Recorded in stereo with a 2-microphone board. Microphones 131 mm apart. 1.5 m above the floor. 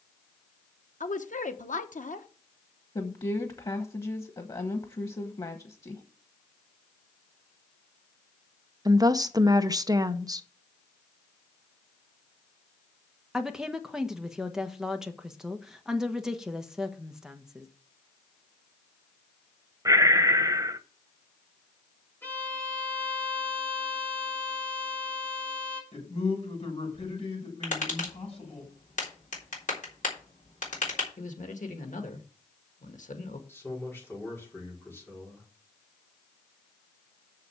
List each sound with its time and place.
1.0 s a woman speaking: 75° left (ahead or behind), 1.1 m
3.0 s a woman speaking: 40° left (ahead or behind), 1.1 m
8.8 s a woman speaking: 25° right (ahead or behind), 0.8 m
13.3 s a woman speaking: 5° right (ahead or behind), 1.1 m
19.9 s breathing: 25° right (ahead or behind), 0.7 m
22.2 s a violin: 15° left (ahead or behind), 4.5 m
25.9 s a man speaking: 45° left (ahead or behind), 6.5 m
27.6 s tapping: 75° left (ahead or behind), 4 m
31.2 s a man speaking: 70° left (ahead or behind), 1.8 m
33.5 s a man speaking: 15° left (ahead or behind), 5 m